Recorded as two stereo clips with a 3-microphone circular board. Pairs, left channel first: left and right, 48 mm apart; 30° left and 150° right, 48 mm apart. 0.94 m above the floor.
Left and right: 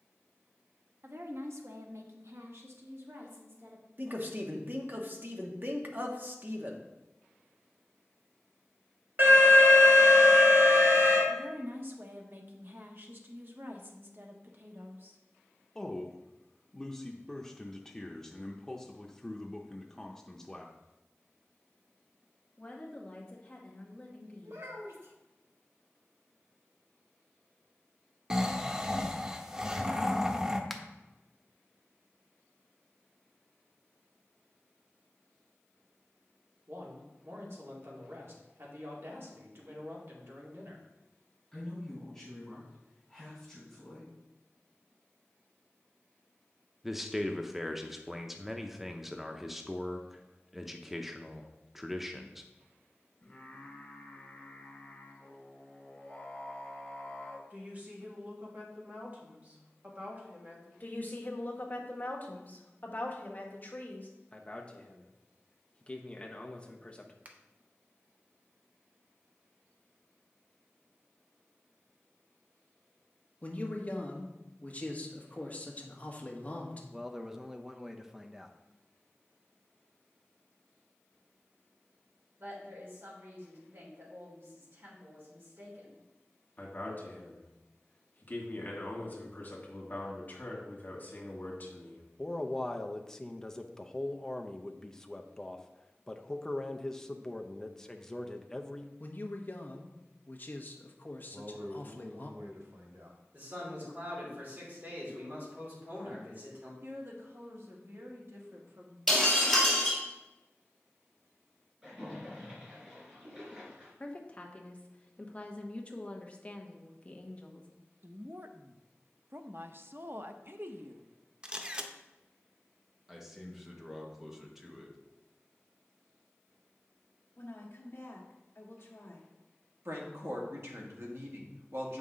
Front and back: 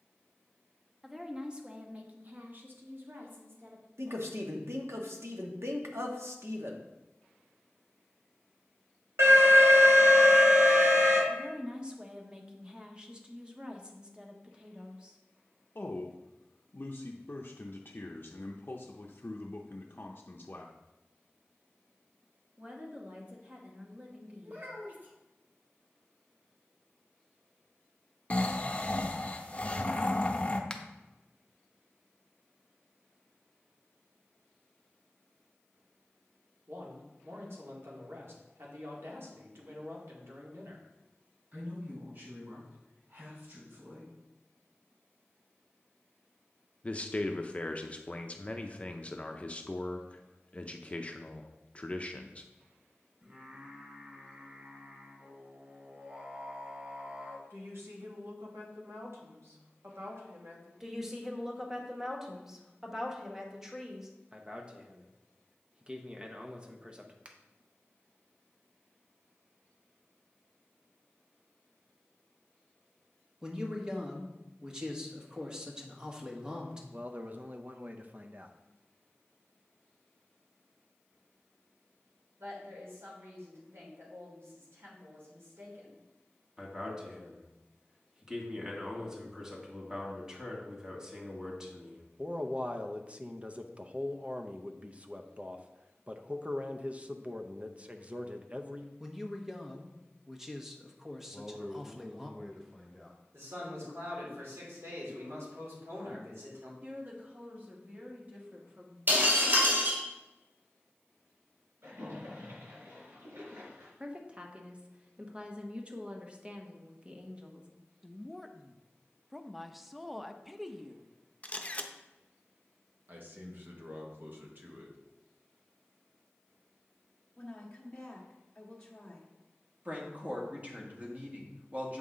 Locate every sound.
1.0 s a woman speaking: 65° right, 1.0 m; by 3.9 s 125° right, 1.8 m
4.0 s a man speaking: 135° right, 1.3 m
9.2 s an alarm: 135° right, 3 m
11.3 s a woman speaking: 85° right, 1.1 m
15.8 s a man speaking: 15° left, 0.6 m
22.6 s a woman speaking: 160° left, 1.1 m
24.4 s a child speaking: 100° right, 2.5 m
28.3 s snoring: 20° right, 0.6 m
30.7 s a finger snap: straight ahead, 0.7 m
36.7 s a man speaking: 120° right, 2 m
41.5 s a man speaking: 175° left, 4 m
46.8 s a man speaking: 10° right, 0.6 m
53.2 s singing: 150° left, 2 m
57.5 s a woman speaking: 140° right, 1.9 m
60.8 s a woman speaking: 135° left, 1.6 m
64.3 s a man speaking: 150° left, 1.1 m
67.2 s a finger snap: 110° right, 0.8 m
73.4 s a man speaking: 145° left, 1.4 m
76.9 s a man speaking: 165° right, 0.6 m
82.4 s a woman speaking: 125° right, 4 m
86.6 s a man speaking: 140° left, 1.9 m
92.2 s a man speaking: 165° left, 0.7 m
99.0 s a man speaking: 135° left, 1.0 m
101.3 s a man speaking: 65° right, 1.6 m
103.3 s a man speaking: 135° right, 3 m
106.8 s a woman speaking: 95° right, 1.9 m
109.1 s breaking glass: 175° left, 3.5 m
111.8 s a splash: 165° right, 4 m
114.0 s a woman speaking: 150° left, 1.1 m
118.0 s a woman speaking: 60° right, 0.6 m
121.4 s a camera shutter: 25° right, 0.6 m
123.1 s a man speaking: 170° right, 1.4 m
127.4 s a woman speaking: 100° left, 1.3 m
129.8 s a woman speaking: 95° right, 1.7 m